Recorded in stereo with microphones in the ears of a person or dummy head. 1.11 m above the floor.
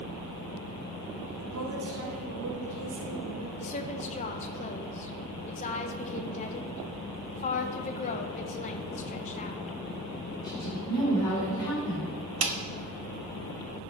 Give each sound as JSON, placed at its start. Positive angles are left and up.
{"t": 1.4, "sound": "a woman speaking", "side_deg": -80, "distance_m": 2.0}
{"t": 3.6, "sound": "a woman speaking", "side_deg": 40, "distance_m": 0.8}
{"t": 10.4, "sound": "a woman speaking", "side_deg": 25, "distance_m": 4.0}
{"t": 12.4, "sound": "a snare drum", "side_deg": -35, "distance_m": 0.7}